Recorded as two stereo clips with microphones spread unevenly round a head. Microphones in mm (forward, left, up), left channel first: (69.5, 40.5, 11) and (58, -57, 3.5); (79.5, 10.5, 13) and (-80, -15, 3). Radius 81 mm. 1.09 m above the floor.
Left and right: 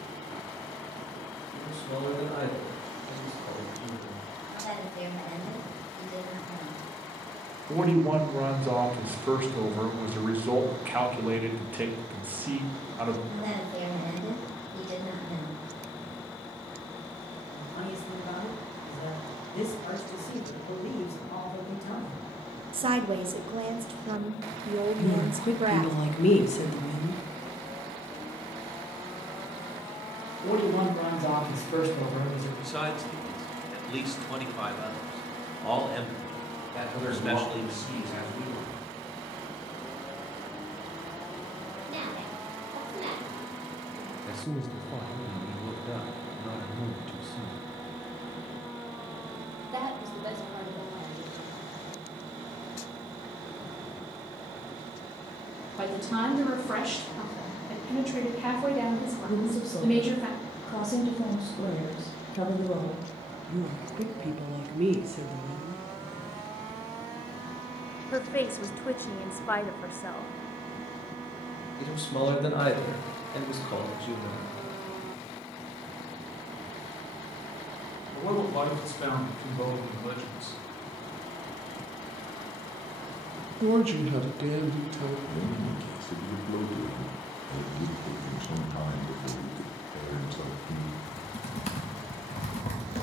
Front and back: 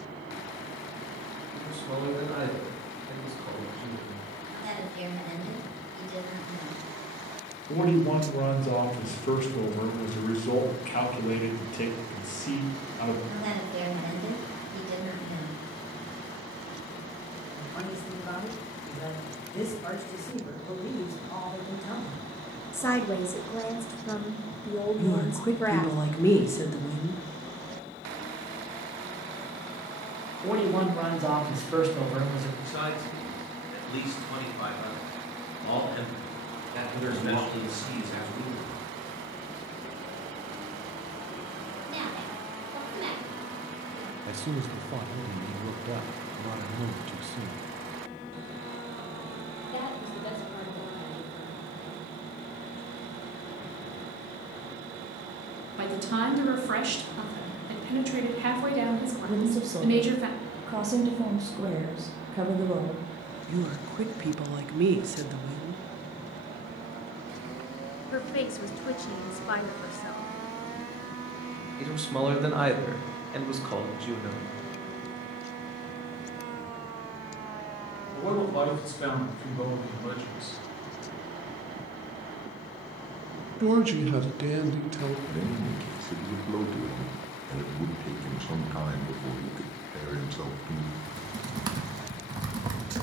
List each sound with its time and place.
1.5 s a man speaking: 140° left, 3 m
4.5 s a woman speaking: 140° left, 3.5 m
7.7 s a man speaking: 30° right, 1.3 m
13.3 s a woman speaking: 155° right, 1.2 m
17.5 s a man speaking: 85° left, 1.4 m
22.7 s a woman speaking: 65° right, 0.8 m
25.0 s a woman speaking: 85° left, 0.8 m
30.4 s a man speaking: 105° left, 1.6 m
32.6 s a man speaking: 5° right, 1.0 m
36.7 s a man speaking: 170° left, 2.5 m
41.9 s a woman speaking: 115° right, 1.5 m
44.3 s a man speaking: 170° left, 0.5 m
49.7 s a woman speaking: 50° right, 1.5 m
55.8 s a woman speaking: 175° left, 1.6 m
59.3 s a woman speaking: 130° left, 0.8 m
63.5 s a woman speaking: 150° right, 0.6 m
68.1 s a woman speaking: 10° left, 0.5 m
71.8 s a man speaking: 110° left, 0.9 m
78.1 s a man speaking: 70° left, 2 m
83.6 s a woman speaking: 125° right, 0.7 m
85.3 s a man speaking: 110° left, 0.8 m
90.9 s typing on a keyboard: 120° left, 0.7 m